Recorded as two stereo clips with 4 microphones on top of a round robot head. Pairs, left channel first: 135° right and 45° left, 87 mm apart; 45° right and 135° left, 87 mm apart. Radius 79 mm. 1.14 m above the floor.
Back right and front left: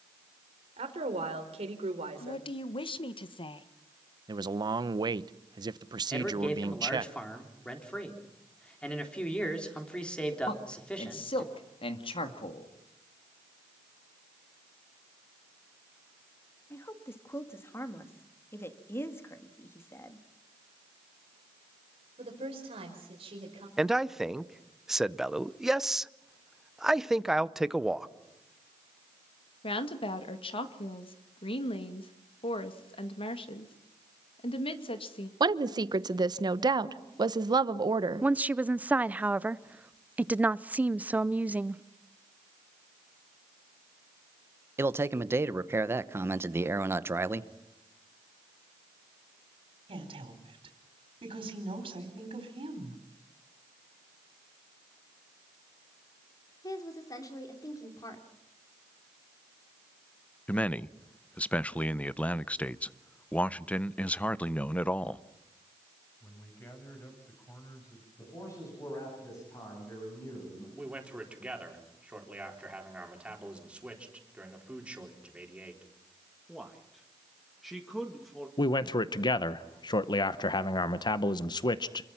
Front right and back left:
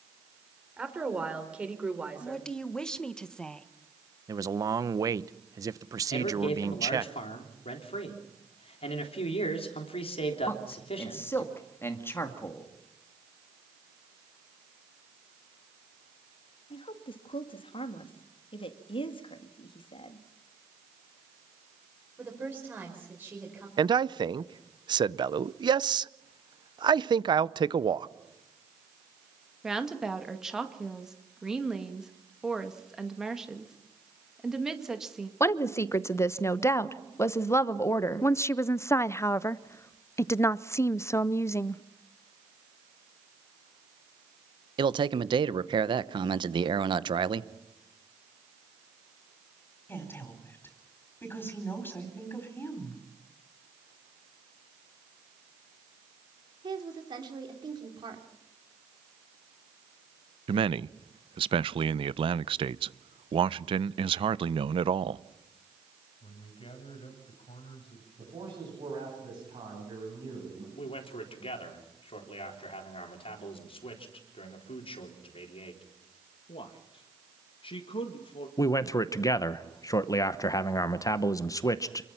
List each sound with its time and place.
0.8 s a woman speaking: 55° left, 3.5 m
2.2 s a woman speaking: 130° right, 1.4 m
4.3 s a man speaking: 85° left, 0.8 m
6.1 s a man speaking: 55° right, 3.5 m
10.4 s a man speaking: 110° right, 2 m
16.7 s a woman speaking: 70° right, 2 m
22.2 s a woman speaking: 65° left, 5 m
23.8 s a man speaking: 130° left, 0.7 m
29.6 s a woman speaking: 145° right, 2 m
35.4 s a woman speaking: 10° left, 1.0 m
38.2 s a woman speaking: 15° right, 0.5 m
44.8 s a man speaking: 110° left, 0.9 m
49.9 s a woman speaking: 20° left, 4 m
56.6 s a woman speaking: 175° left, 3.5 m
60.5 s a man speaking: 150° left, 0.6 m
66.2 s a man speaking: 75° right, 8.5 m
68.2 s a man speaking: 170° left, 9.5 m
70.8 s a man speaking: 30° right, 4 m
76.5 s a man speaking: 40° right, 2 m
78.6 s a man speaking: 95° right, 0.8 m